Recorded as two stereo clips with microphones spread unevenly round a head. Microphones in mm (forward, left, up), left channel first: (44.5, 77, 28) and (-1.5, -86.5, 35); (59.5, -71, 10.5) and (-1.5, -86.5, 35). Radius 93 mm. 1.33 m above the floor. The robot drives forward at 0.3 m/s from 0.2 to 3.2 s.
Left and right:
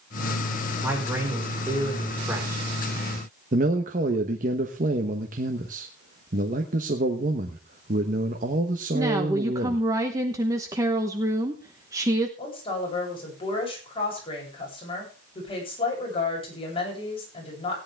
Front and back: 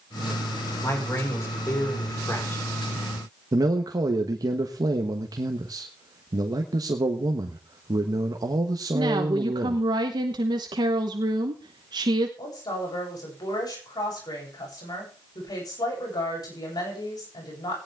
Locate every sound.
0.8 s a man speaking: 30° right, 5.5 m
3.5 s a man speaking: 155° right, 1.2 m
8.9 s a woman speaking: straight behind, 1.0 m
12.4 s a woman speaking: 15° left, 8.5 m